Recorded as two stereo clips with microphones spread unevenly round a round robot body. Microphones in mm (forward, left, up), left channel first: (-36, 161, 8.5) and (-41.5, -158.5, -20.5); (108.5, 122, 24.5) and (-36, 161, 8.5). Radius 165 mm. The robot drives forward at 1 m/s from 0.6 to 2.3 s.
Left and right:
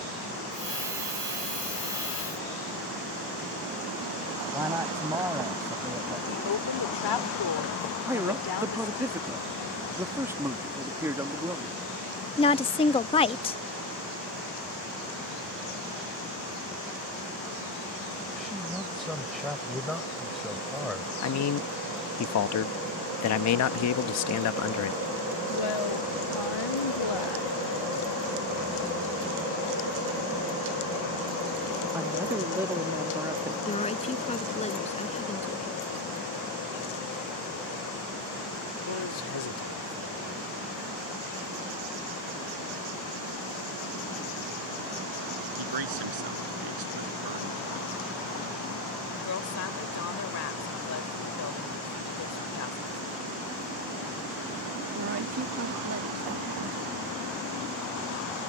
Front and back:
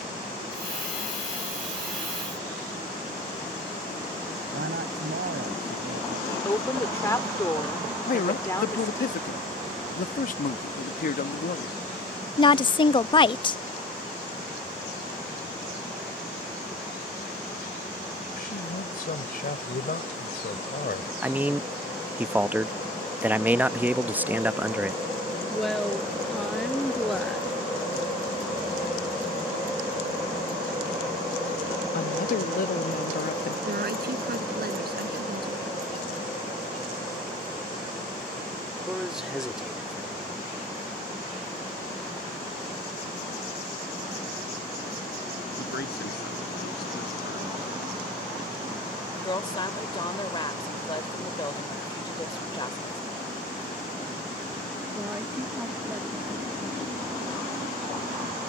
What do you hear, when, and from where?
4.5 s a man speaking: 175° right
6.3 s a woman speaking: 55° left
8.1 s a man speaking: 15° right
12.4 s a woman speaking: 20° left
18.4 s a man speaking: straight ahead
21.2 s a man speaking: 95° left
25.5 s a woman speaking: 75° left
31.9 s a woman speaking: 15° right
33.6 s a woman speaking: 160° left
38.9 s a man speaking: 80° left
45.6 s a man speaking: 65° right
49.2 s a woman speaking: 45° left
54.9 s a woman speaking: 120° right